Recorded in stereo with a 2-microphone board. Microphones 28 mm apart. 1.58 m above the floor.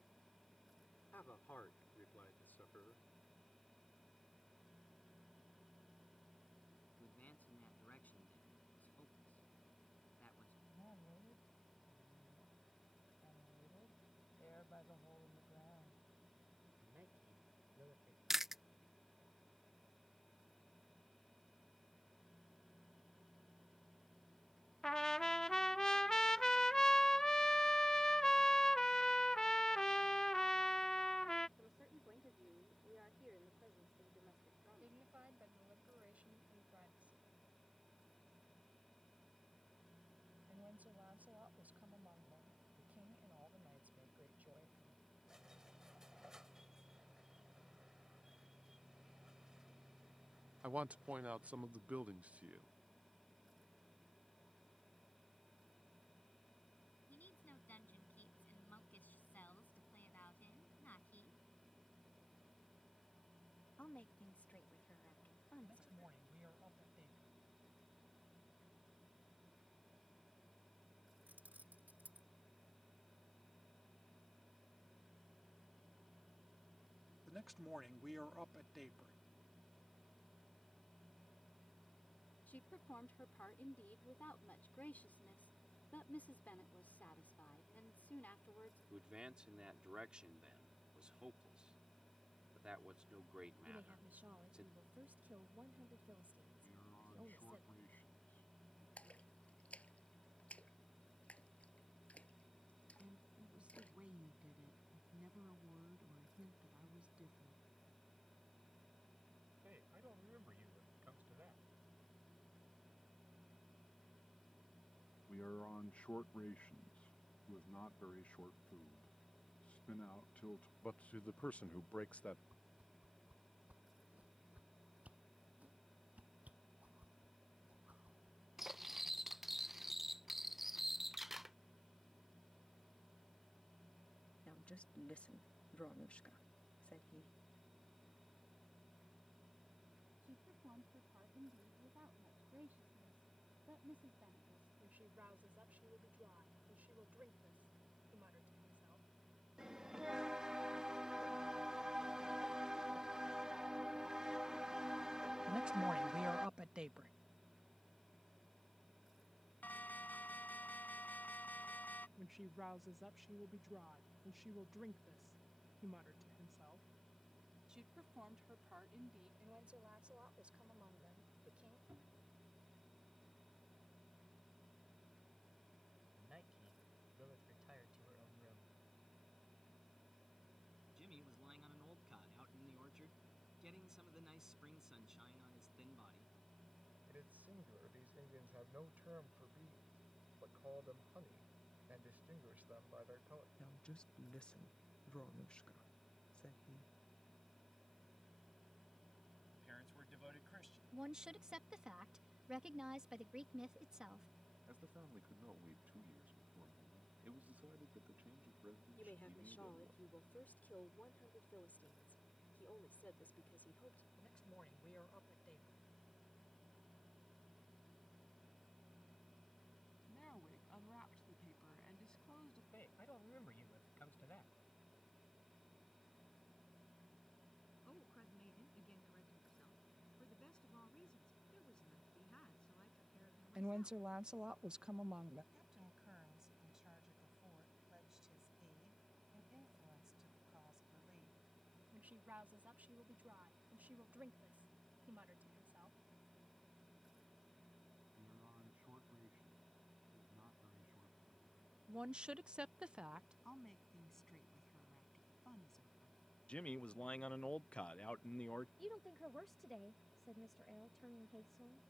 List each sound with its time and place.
1.1 s a man speaking: 85° left
7.0 s a man speaking: 60° left (ahead or behind)
10.7 s a woman speaking: 80° left
16.8 s a man speaking: 80° right
18.3 s chewing: 10° right (ahead or behind)
24.8 s a trumpet: 20° left (ahead or behind)
31.6 s a woman speaking: 5° right (ahead or behind)
34.8 s a woman speaking: 45° right (ahead or behind)
40.5 s a woman speaking: 60° right (ahead or behind)
45.3 s a squeak: 20° right (ahead or behind)
50.6 s a man speaking: 50° right (ahead or behind)
57.1 s a woman speaking: 70° left (ahead or behind)
63.8 s a woman speaking: 55° left (ahead or behind)
65.6 s a man speaking: 30° right (ahead or behind)
71.3 s keys jangling: 70° right (ahead or behind)
77.3 s a man speaking: centre (ahead or behind)
82.5 s a woman speaking: 65° left (ahead or behind)
88.9 s a man speaking: 30° right (ahead or behind)
93.7 s a woman speaking: 65° right (ahead or behind)
96.6 s a man speaking: 75° left (ahead or behind)
99.0 s a splash: 45° left (ahead or behind)
103.0 s a woman speaking: 40° right (ahead or behind)
109.6 s a man speaking: 65° right (ahead or behind)
115.3 s a man speaking: 55° left (ahead or behind)
120.8 s a man speaking: 45° left (ahead or behind)
122.5 s a whoosh: 55° right (ahead or behind)
128.6 s cutlery clinking: 10° right (ahead or behind)
134.4 s a woman speaking: 45° left (ahead or behind)
140.2 s a woman speaking: 75° right (ahead or behind)
144.8 s a woman speaking: 60° right (ahead or behind)
149.6 s a bell: 20° right (ahead or behind)
155.5 s a man speaking: 30° right (ahead or behind)
159.6 s an alarm: 75° left (ahead or behind)
162.2 s a woman speaking: 5° right (ahead or behind)
167.7 s a woman speaking: 20° right (ahead or behind)
169.4 s a woman speaking: 40° right (ahead or behind)
171.9 s a cupboard door: 70° right (ahead or behind)
176.2 s a man speaking: 25° right (ahead or behind)
181.0 s a man speaking: 15° right (ahead or behind)
187.1 s a man speaking: 65° right (ahead or behind)
193.6 s a woman speaking: 35° left (ahead or behind)
199.5 s a man speaking: centre (ahead or behind)
200.9 s a woman speaking: 25° right (ahead or behind)
204.7 s a man speaking: 65° right (ahead or behind)
209.0 s a woman speaking: 60° left (ahead or behind)
214.2 s a man speaking: 30° left (ahead or behind)
220.1 s a woman speaking: 25° left (ahead or behind)
222.7 s a man speaking: 75° left (ahead or behind)
227.8 s a woman speaking: 25° left (ahead or behind)
233.6 s a woman speaking: 30° right (ahead or behind)
235.5 s a woman speaking: 20° right (ahead or behind)
241.9 s a woman speaking: 70° right (ahead or behind)
248.1 s a man speaking: 55° right (ahead or behind)
251.9 s a woman speaking: 30° right (ahead or behind)
253.4 s a woman speaking: 10° left (ahead or behind)
256.5 s a man speaking: 35° left (ahead or behind)
258.8 s a woman speaking: 5° left (ahead or behind)